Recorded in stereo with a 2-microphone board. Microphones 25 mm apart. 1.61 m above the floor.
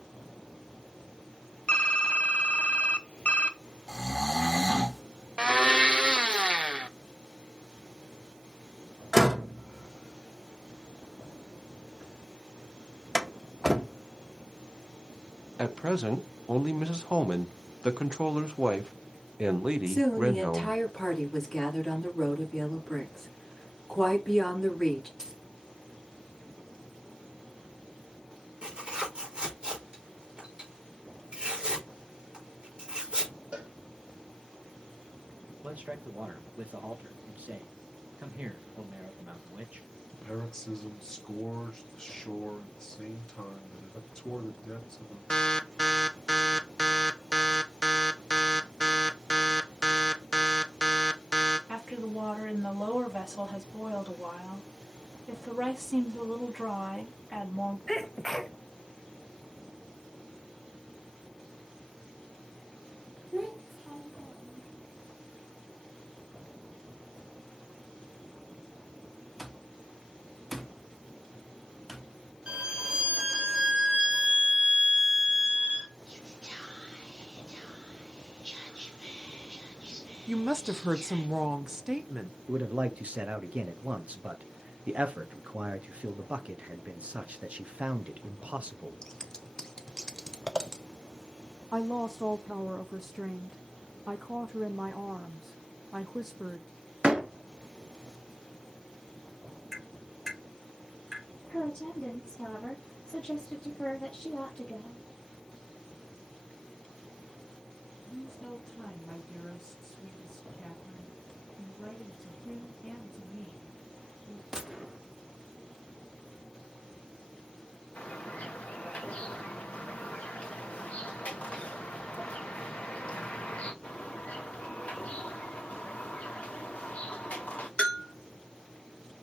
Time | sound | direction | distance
1.7 | typing on a keyboard | 65° left (ahead or behind) | 0.7 m
3.9 | snoring | 5° left (ahead or behind) | 0.9 m
5.4 | a blender | 40° right (ahead or behind) | 0.5 m
9.1 | a door slam | 5° right (ahead or behind) | 1.1 m
15.6 | a man speaking | 35° right (ahead or behind) | 0.9 m
19.9 | a woman speaking | 15° left (ahead or behind) | 3.5 m
25.2 | a dropped coin | 25° right (ahead or behind) | 1.2 m
28.6 | tearing paper | 45° right (ahead or behind) | 4.5 m
33.5 | a cowbell | 70° right (ahead or behind) | 1.9 m
35.6 | a man speaking | 85° right | 1.6 m
40.1 | a man speaking | 25° left (ahead or behind) | 2 m
45.3 | an alarm | 25° left (ahead or behind) | 0.7 m
51.7 | a woman speaking | 5° left (ahead or behind) | 3 m
57.9 | a sneeze | 15° left (ahead or behind) | 0.9 m
63.3 | a child speaking | 15° right (ahead or behind) | 1.1 m
69.4 | an alarm clock | 5° right (ahead or behind) | 1.1 m
72.5 | a violin | 55° right (ahead or behind) | 1.6 m
76.1 | whispering | 40° left (ahead or behind) | 2 m
80.3 | a woman speaking | 20° right (ahead or behind) | 0.9 m
82.5 | a man speaking | 65° right (ahead or behind) | 0.6 m
89.0 | scissors | 25° left (ahead or behind) | 0.8 m
91.7 | a woman speaking | 15° right (ahead or behind) | 0.6 m
97.0 | a door slam | 45° right (ahead or behind) | 1.5 m
99.7 | tapping | 10° right (ahead or behind) | 3.5 m
101.5 | a woman speaking | 35° left (ahead or behind) | 2.5 m
108.1 | a woman speaking | 25° left (ahead or behind) | 2.5 m
114.5 | a gunshot | 25° right (ahead or behind) | 1.4 m
118.0 | a bird | 75° left (ahead or behind) | 1.5 m
123.8 | a bird | 80° left | 2 m
127.8 | a bell | 50° left (ahead or behind) | 1.9 m